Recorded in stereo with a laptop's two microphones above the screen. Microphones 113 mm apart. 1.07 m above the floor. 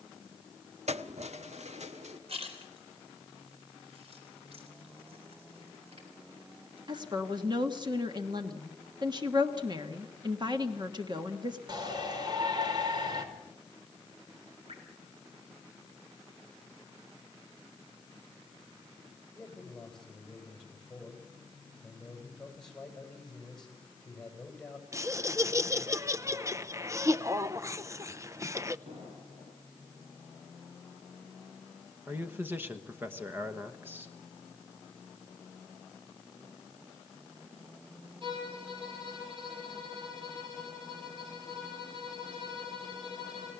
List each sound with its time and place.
0.9 s keys jangling: 70° right (ahead or behind), 0.9 m; by 2.2 s 75° right (ahead or behind), 2 m
2.3 s a splash: 60° right (ahead or behind), 4 m
6.9 s a woman speaking: 40° right (ahead or behind), 1.3 m
11.7 s a shout: 40° right (ahead or behind), 5 m
14.7 s dripping: 65° right (ahead or behind), 5 m
19.4 s a man speaking: 5° left (ahead or behind), 7 m
24.9 s laughter: 25° right (ahead or behind), 0.6 m
28.9 s an explosion: 70° right (ahead or behind), 10 m
32.1 s a man speaking: 20° right (ahead or behind), 0.9 m
38.2 s a violin: 45° right (ahead or behind), 7 m